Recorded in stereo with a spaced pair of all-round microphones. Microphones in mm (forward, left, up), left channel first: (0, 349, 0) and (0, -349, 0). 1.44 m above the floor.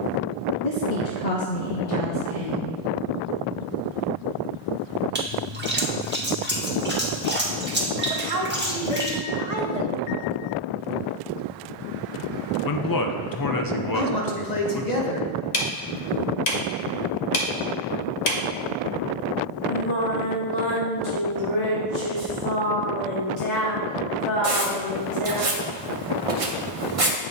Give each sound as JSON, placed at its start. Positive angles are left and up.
{"t": 0.6, "sound": "a woman speaking", "side_deg": 45, "distance_m": 0.6}
{"t": 5.2, "sound": "a splash", "side_deg": -15, "distance_m": 1.3}
{"t": 8.1, "sound": "a woman speaking", "side_deg": -65, "distance_m": 1.0}
{"t": 12.6, "sound": "a man speaking", "side_deg": 35, "distance_m": 0.6}
{"t": 13.9, "sound": "a man speaking", "side_deg": 75, "distance_m": 1.5}
{"t": 15.5, "sound": "ticking", "side_deg": 70, "distance_m": 1.1}
{"t": 19.7, "sound": "singing", "side_deg": 80, "distance_m": 2.5}
{"t": 24.4, "sound": "a squeak", "side_deg": -50, "distance_m": 0.8}